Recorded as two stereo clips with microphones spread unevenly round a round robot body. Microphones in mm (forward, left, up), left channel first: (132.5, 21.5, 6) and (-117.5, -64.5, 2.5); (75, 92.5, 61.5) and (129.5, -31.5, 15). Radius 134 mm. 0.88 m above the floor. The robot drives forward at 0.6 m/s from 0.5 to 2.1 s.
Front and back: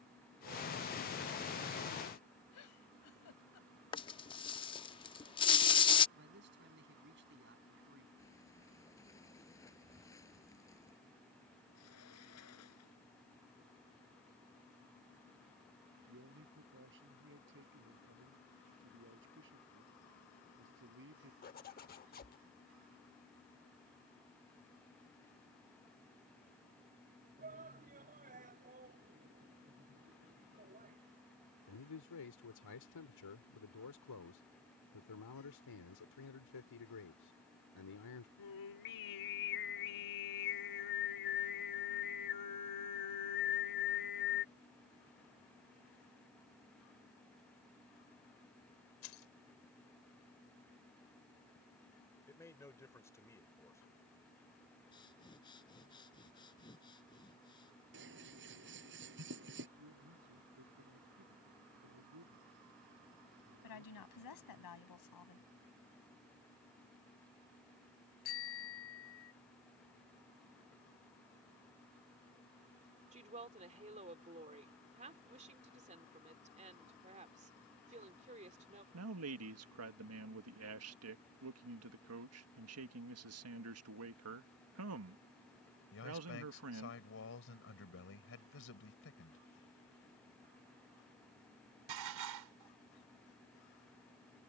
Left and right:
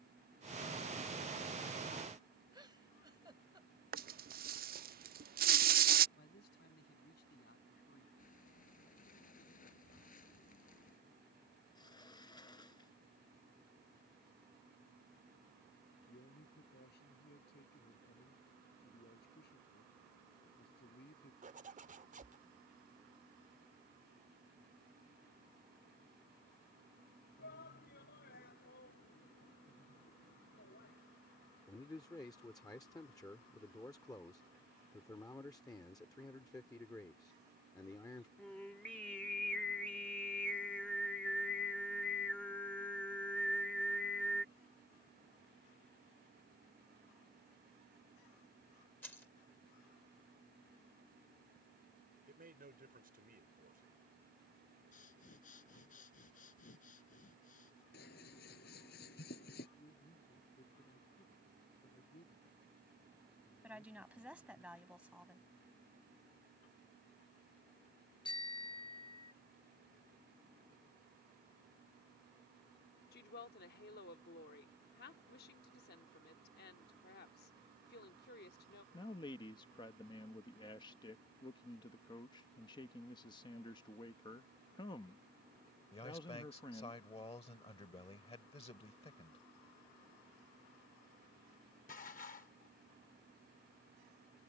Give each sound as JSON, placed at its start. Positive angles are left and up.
{"t": 2.5, "sound": "a giggle", "azimuth_deg": -5}
{"t": 3.9, "sound": "a rattle", "azimuth_deg": -50}
{"t": 6.2, "sound": "a man speaking", "azimuth_deg": 145}
{"t": 8.2, "sound": "breathing", "azimuth_deg": 100}
{"t": 11.8, "sound": "a sliding door", "azimuth_deg": 55}
{"t": 16.1, "sound": "a man speaking", "azimuth_deg": 150}
{"t": 21.4, "sound": "a zipper", "azimuth_deg": -30}
{"t": 27.4, "sound": "a shout", "azimuth_deg": 135}
{"t": 31.7, "sound": "a man speaking", "azimuth_deg": 45}
{"t": 38.4, "sound": "singing", "azimuth_deg": 30}
{"t": 49.0, "sound": "keys jangling", "azimuth_deg": 35}
{"t": 52.3, "sound": "a man speaking", "azimuth_deg": -60}
{"t": 54.9, "sound": "breathing", "azimuth_deg": 95}
{"t": 57.9, "sound": "scissors", "azimuth_deg": 150}
{"t": 59.8, "sound": "a man speaking", "azimuth_deg": 170}
{"t": 63.6, "sound": "a woman speaking", "azimuth_deg": 15}
{"t": 68.2, "sound": "a bicycle bell", "azimuth_deg": 60}
{"t": 73.1, "sound": "a woman speaking", "azimuth_deg": 135}
{"t": 78.9, "sound": "a man speaking", "azimuth_deg": -175}
{"t": 85.9, "sound": "a man speaking", "azimuth_deg": 65}
{"t": 91.9, "sound": "dishes clattering", "azimuth_deg": 170}